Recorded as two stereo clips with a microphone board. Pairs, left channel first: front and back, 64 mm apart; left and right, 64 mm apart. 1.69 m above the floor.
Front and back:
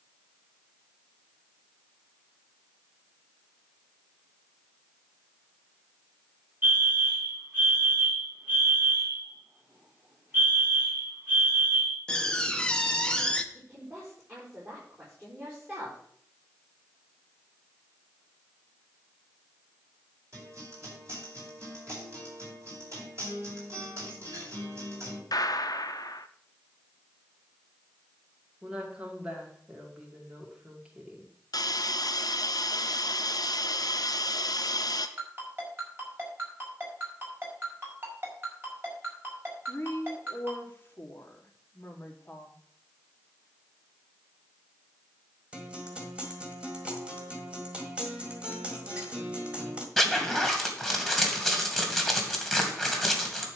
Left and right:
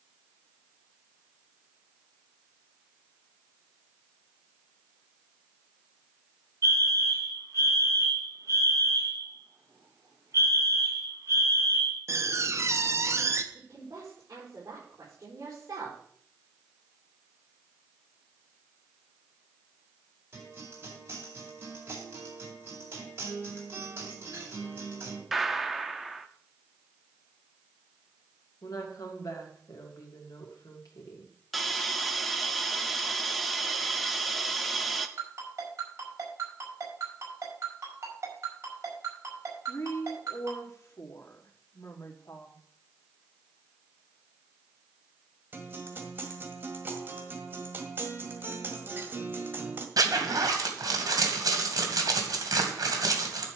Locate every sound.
6.6 s a fire alarm: 120° right, 4 m
12.1 s a door slam: 75° right, 0.8 m
13.5 s a woman speaking: 120° right, 5 m
20.3 s a guitar: 135° right, 5.5 m
25.3 s a gunshot: straight ahead, 0.7 m
28.6 s a woman speaking: 105° left, 3 m
31.5 s a hiss: 5° left, 0.8 m
35.2 s a ringtone: 125° right, 5 m
39.7 s a woman speaking: 55° left, 1.7 m
45.5 s a guitar: 120° right, 1.8 m
50.0 s a zipper: 90° right, 2 m